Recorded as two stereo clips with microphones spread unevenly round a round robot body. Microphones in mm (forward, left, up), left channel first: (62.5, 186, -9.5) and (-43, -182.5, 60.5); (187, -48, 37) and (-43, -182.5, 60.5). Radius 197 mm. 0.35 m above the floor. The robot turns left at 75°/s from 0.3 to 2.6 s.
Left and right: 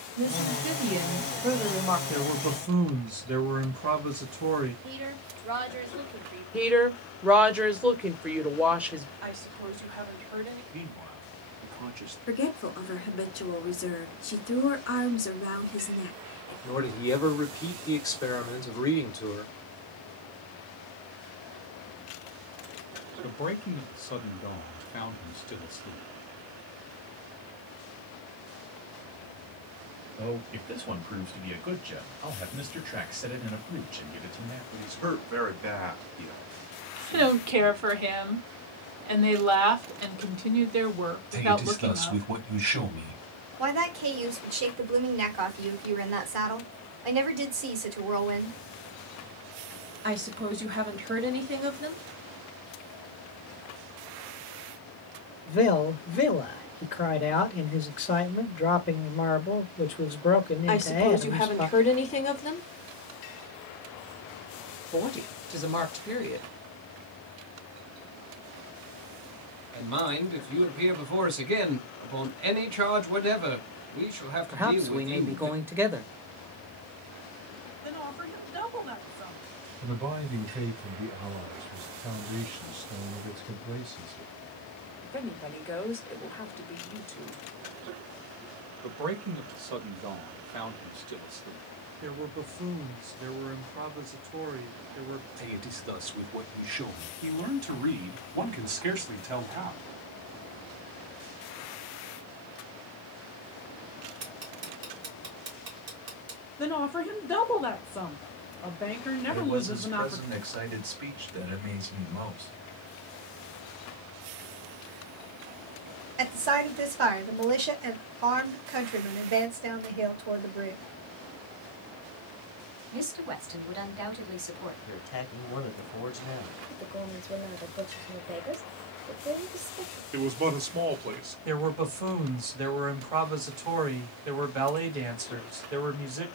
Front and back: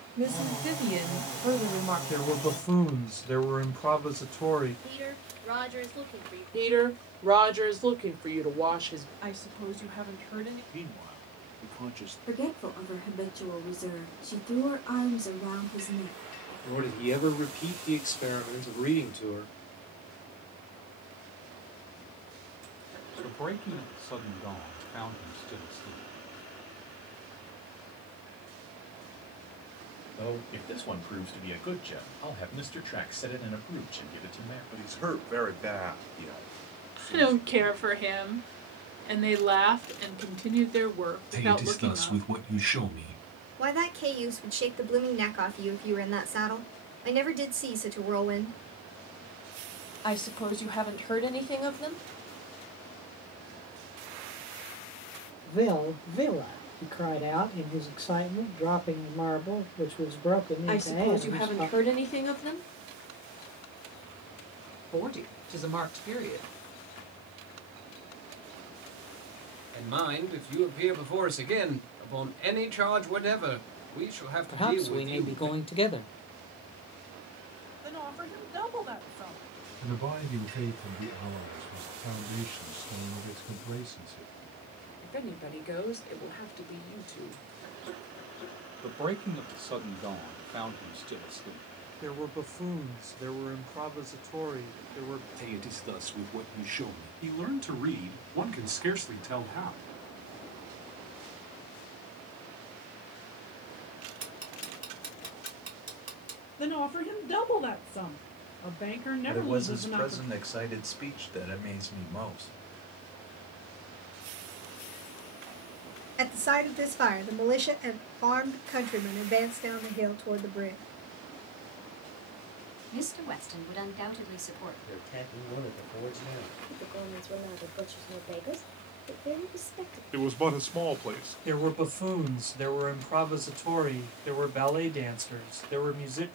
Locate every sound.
0.2 s a woman speaking: 110° right, 1.1 m; by 2.0 s 125° left, 1.1 m
2.1 s a man speaking: 15° right, 1.7 m; by 4.7 s 50° right, 1.7 m
4.8 s a woman speaking: 130° right, 1.3 m
6.5 s a woman speaking: 145° left, 0.8 m
9.2 s a woman speaking: 105° right, 2.5 m
10.7 s a man speaking: 95° right, 1.4 m
12.3 s a woman speaking: 95° left, 1.2 m
16.6 s a man speaking: 15° left, 1.6 m
23.2 s a man speaking: 105° left, 1.1 m
30.2 s a man speaking: 30° right, 2 m
34.7 s a man speaking: 70° right, 2 m
37.0 s a woman speaking: 140° right, 1.2 m
41.3 s a man speaking: 105° right, 3 m
43.6 s a woman speaking: 125° right, 1.8 m
50.0 s a woman speaking: 40° right, 1.9 m
55.5 s a man speaking: 80° left, 0.9 m
60.7 s a woman speaking: 50° left, 1.1 m
64.9 s a woman speaking: 115° left, 1.4 m
69.7 s a man speaking: 145° right, 1.8 m
74.5 s a man speaking: 10° right, 0.9 m
77.8 s a woman speaking: 70° right, 2 m
79.8 s a man speaking: 130° right, 3 m
85.0 s a woman speaking: straight ahead, 1.6 m
88.8 s a man speaking: 80° right, 1.8 m
92.0 s a man speaking: 75° right, 0.9 m
95.4 s a man speaking: 135° right, 1.1 m
97.2 s a man speaking: 115° right, 3 m
104.2 s ticking: 90° right, 3 m
106.6 s a woman speaking: 10° left, 1.1 m
109.3 s a man speaking: 70° right, 2.5 m
116.2 s a woman speaking: 110° right, 1.7 m
122.9 s a woman speaking: 135° right, 2.5 m
124.9 s a man speaking: 65° left, 1.4 m
126.7 s a woman speaking: 175° right, 1.2 m
130.1 s a man speaking: 60° right, 1.0 m
131.4 s a man speaking: 90° right, 2.5 m